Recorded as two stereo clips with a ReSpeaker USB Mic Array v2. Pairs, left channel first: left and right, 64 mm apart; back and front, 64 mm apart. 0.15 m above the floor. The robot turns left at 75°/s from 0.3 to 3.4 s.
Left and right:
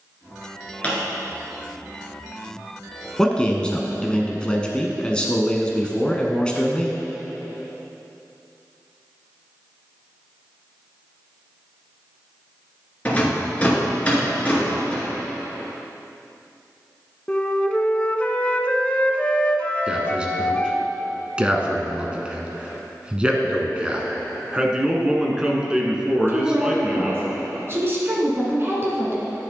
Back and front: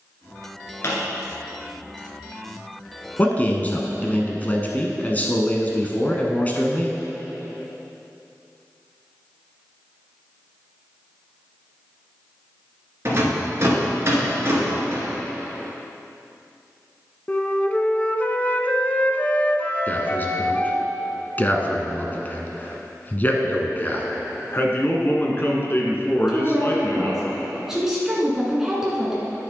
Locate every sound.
0.8 s a pop: 155° left, 2.5 m; by 1.0 s 145° left, 2.5 m
3.2 s a man speaking: 165° left, 1.1 m; by 7.0 s 150° left, 1.1 m
13.1 s a rattle: 25° left, 2.5 m
17.3 s a flute: 140° left, 0.6 m
19.9 s a man speaking: 150° right, 1.2 m
24.5 s a man speaking: 160° right, 1.5 m
26.3 s a woman speaking: 80° right, 1.8 m